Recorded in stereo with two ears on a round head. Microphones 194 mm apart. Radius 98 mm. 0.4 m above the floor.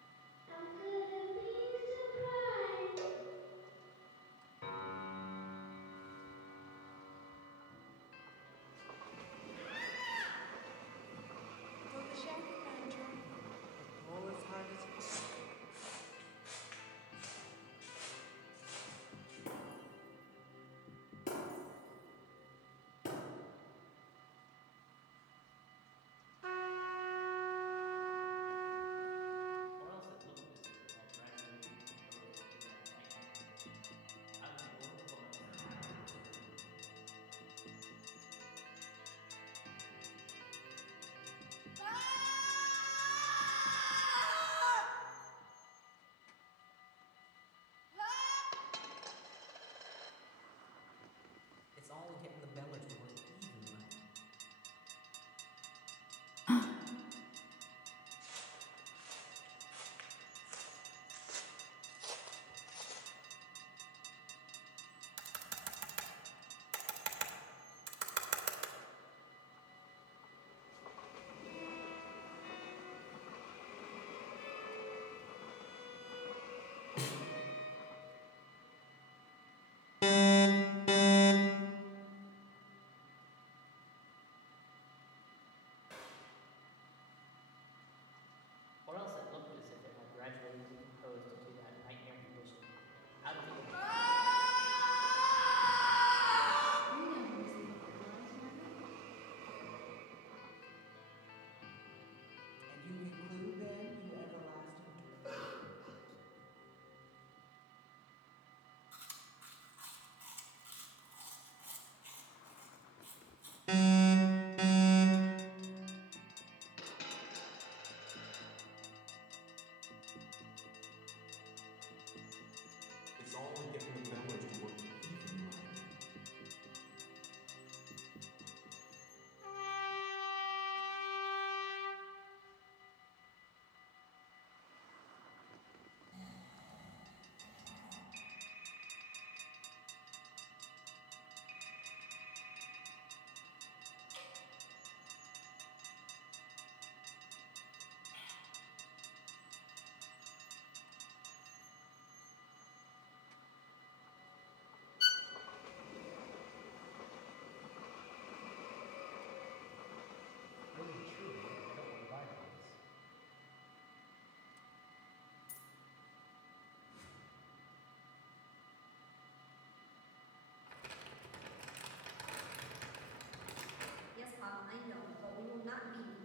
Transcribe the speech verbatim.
It's all getting the Bella to work evenly. Or else it looked as if it had gradually decomposed into that nightmare condition. Out of the And you conclude then, you everlasting dream. It's all getting the Bella to work evenly. Yes, Papa, I know, but we will not be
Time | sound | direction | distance
0.5 | singing | 45° right (ahead or behind) | 4 m
3.0 | a cowbell | 55° right (ahead or behind) | 1.5 m
4.6 | a piano | 50° left (ahead or behind) | 1.5 m
9.5 | a scream | centre (ahead or behind) | 3 m
11.9 | a woman speaking | centre (ahead or behind) | 1.0 m
15.0 | footsteps | 20° right (ahead or behind) | 1.1 m
19.5 | breaking glass | 35° left (ahead or behind) | 3 m
26.4 | a trumpet | 60° right (ahead or behind) | 1.0 m
29.8 | a man speaking | 25° right (ahead or behind) | 2.5 m
35.4 | a whoosh | 45° right (ahead or behind) | 1.1 m
41.8 | a shout | 25° right (ahead or behind) | 1.0 m
48.5 | a dropped coin | 15° right (ahead or behind) | 0.8 m
51.8 | a man speaking | centre (ahead or behind) | 1.0 m
56.5 | a gasp | 10° left (ahead or behind) | 0.6 m
58.2 | footsteps | 80° right | 3 m
65.2 | typing on a keyboard | 50° right (ahead or behind) | 0.7 m
71.4 | a violin | 50° left (ahead or behind) | 2.5 m
77.0 | a snare drum | 45° left (ahead or behind) | 1.2 m
80.0 | an alarm | 30° left (ahead or behind) | 0.8 m
85.9 | a gunshot | 5° right (ahead or behind) | 0.9 m
88.9 | a man speaking | 15° right (ahead or behind) | 1.7 m
93.7 | a shout | 5° left (ahead or behind) | 1.1 m
96.9 | a woman speaking | 70° right (ahead or behind) | 3.5 m
102.7 | a woman speaking | 25° right (ahead or behind) | 1.5 m
105.1 | a cough | 5° right (ahead or behind) | 1.2 m
108.9 | chewing | 10° right (ahead or behind) | 1.2 m
113.7 | an alarm | 35° right (ahead or behind) | 1.5 m
116.8 | a dropped coin | 60° left (ahead or behind) | 3 m
123.2 | a man speaking | 20° right (ahead or behind) | 1.3 m
129.4 | a trumpet | 30° left (ahead or behind) | 0.7 m
136.1 | snoring | 30° right (ahead or behind) | 1.7 m
138.1 | a phone ringing | 50° right (ahead or behind) | 2.5 m
144.1 | dripping | 25° right (ahead or behind) | 1.5 m
148.1 | whispering | 10° left (ahead or behind) | 1.7 m
155.0 | a violin | 50° left (ahead or behind) | 0.5 m
160.7 | a man speaking | 30° right (ahead or behind) | 1.5 m
165.5 | keys jangling | 60° left (ahead or behind) | 1.4 m
166.8 | a whoosh | 15° left (ahead or behind) | 2.0 m
170.7 | crumpling | 40° right (ahead or behind) | 1.1 m
174.2 | a woman speaking | 50° right (ahead or behind) | 1.6 m